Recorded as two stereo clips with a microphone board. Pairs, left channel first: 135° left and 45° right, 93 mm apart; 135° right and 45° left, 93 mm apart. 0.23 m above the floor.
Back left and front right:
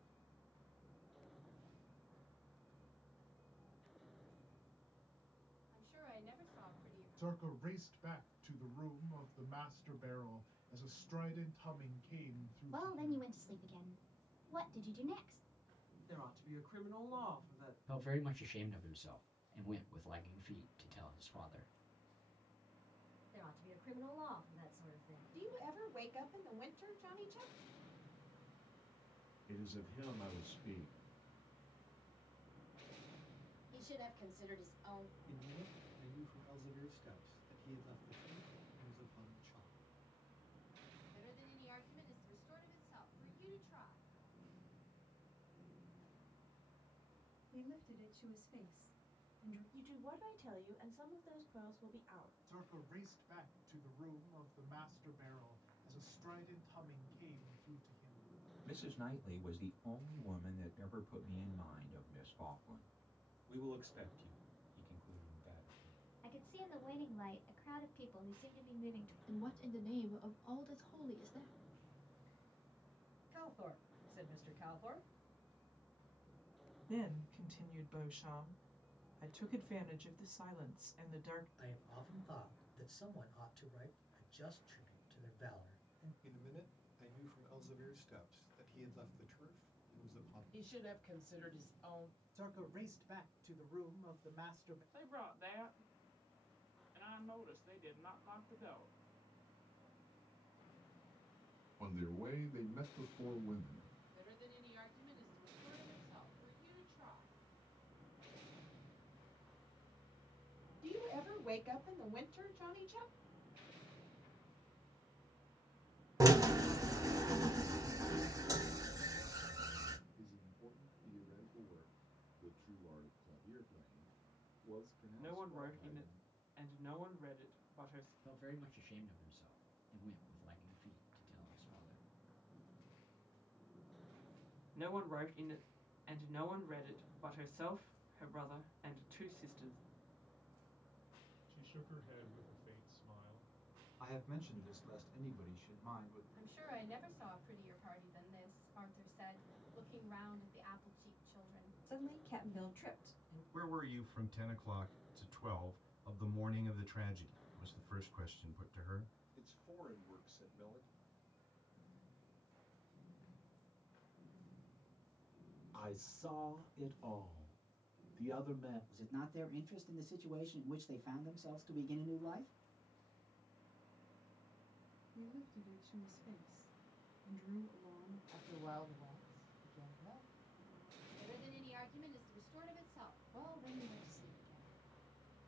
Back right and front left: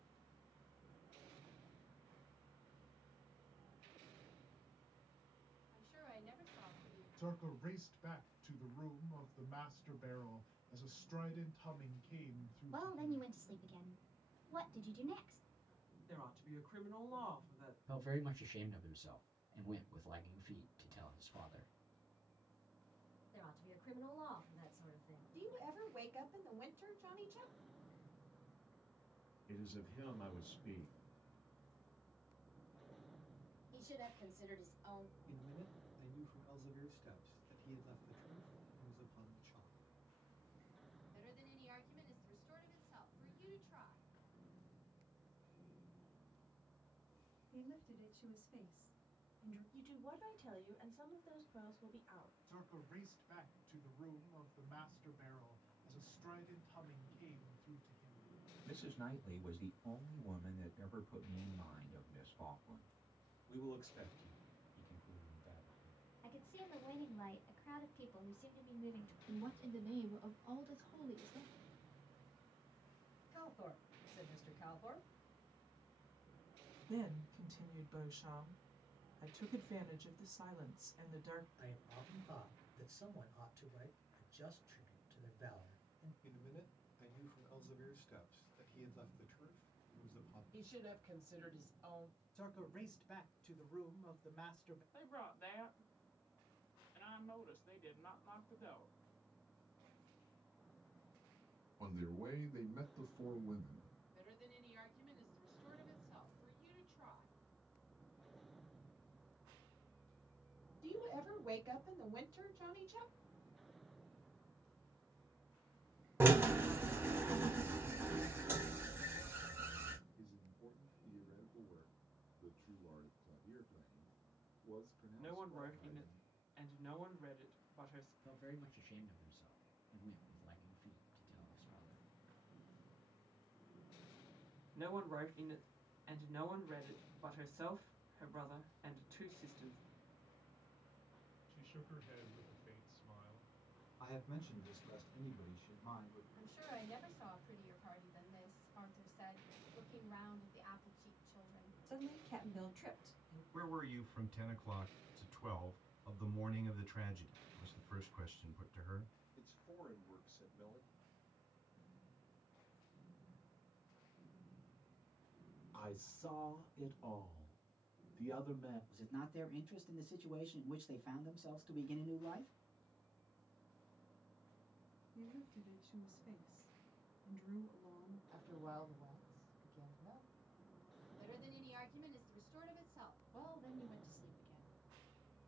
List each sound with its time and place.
5.7 s a woman speaking: 85° right, 1.4 m; by 7.1 s 40° left, 1.5 m
7.2 s a man speaking: 75° right, 1.6 m
12.7 s a woman speaking: 10° right, 1.6 m
16.1 s a woman speaking: 30° right, 1.9 m
17.9 s a man speaking: 45° left, 1.2 m
23.3 s a woman speaking: 100° right, 1.6 m
25.3 s a woman speaking: straight ahead, 1.1 m
29.5 s a man speaking: 175° left, 1.5 m
33.7 s a woman speaking: 5° right, 1.4 m
35.3 s a man speaking: straight ahead, 1.7 m
41.1 s a woman speaking: 125° left, 1.5 m
47.5 s a woman speaking: 30° right, 1.9 m
49.7 s a woman speaking: 70° right, 1.3 m
52.5 s a man speaking: 65° right, 1.5 m
58.6 s a man speaking: 100° right, 1.5 m
63.5 s a man speaking: 100° right, 1.4 m
66.2 s a woman speaking: 175° right, 1.1 m
69.3 s a woman speaking: 75° left, 1.0 m
73.3 s a woman speaking: 105° right, 1.9 m
76.9 s a woman speaking: 25° left, 1.4 m
81.6 s a man speaking: 50° left, 1.6 m
86.2 s a man speaking: 120° right, 0.9 m
90.5 s a woman speaking: 55° left, 1.2 m
92.3 s a man speaking: 60° right, 1.0 m
94.9 s a woman speaking: 90° right, 1.1 m
101.8 s a man speaking: 10° left, 2 m
104.1 s a woman speaking: 40° right, 1.8 m
110.8 s a woman speaking: 25° left, 1.1 m
116.2 s a drill: 10° right, 0.6 m
120.2 s a man speaking: 55° right, 1.5 m
125.2 s a woman speaking: 35° right, 0.9 m
128.2 s a man speaking: 160° right, 1.5 m
134.8 s a woman speaking: 5° left, 1.2 m
141.5 s a man speaking: 55° right, 1.9 m
144.0 s a man speaking: 130° right, 1.5 m
146.3 s a woman speaking: 100° right, 1.8 m
151.9 s a woman speaking: 140° left, 1.1 m
153.5 s a man speaking: 40° right, 2 m
159.3 s a man speaking: 105° right, 1.1 m
165.7 s a man speaking: 110° right, 1.1 m
168.9 s a man speaking: 25° right, 1.5 m
175.2 s a woman speaking: 30° right, 1.4 m
178.3 s a woman speaking: 40° left, 1.2 m
181.2 s a woman speaking: 10° left, 1.7 m
183.3 s a woman speaking: 70° right, 1.2 m